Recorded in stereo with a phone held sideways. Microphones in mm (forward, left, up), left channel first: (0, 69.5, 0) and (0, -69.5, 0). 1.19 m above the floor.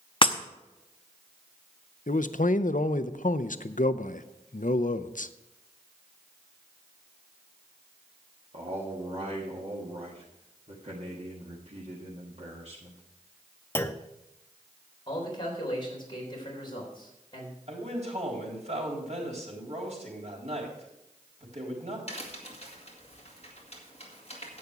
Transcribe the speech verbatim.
It was plain that only the ponies could go by it, no loads. All right, all right, the Canadian repeated in embarrassment. All the calculations gave different results, and I went home and found venison roasting that night, but they would not...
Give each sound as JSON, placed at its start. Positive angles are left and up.
{"t": 0.2, "sound": "breaking glass", "side_deg": 40, "distance_m": 0.8}
{"t": 2.1, "sound": "a man speaking", "side_deg": 70, "distance_m": 0.6}
{"t": 8.5, "sound": "a man speaking", "side_deg": -50, "distance_m": 1.8}
{"t": 13.8, "sound": "a clunk", "side_deg": 15, "distance_m": 0.6}
{"t": 15.1, "sound": "a man speaking", "side_deg": 35, "distance_m": 4.0}
{"t": 17.7, "sound": "a man speaking", "side_deg": -55, "distance_m": 3.5}
{"t": 22.1, "sound": "a crack", "side_deg": 50, "distance_m": 2.0}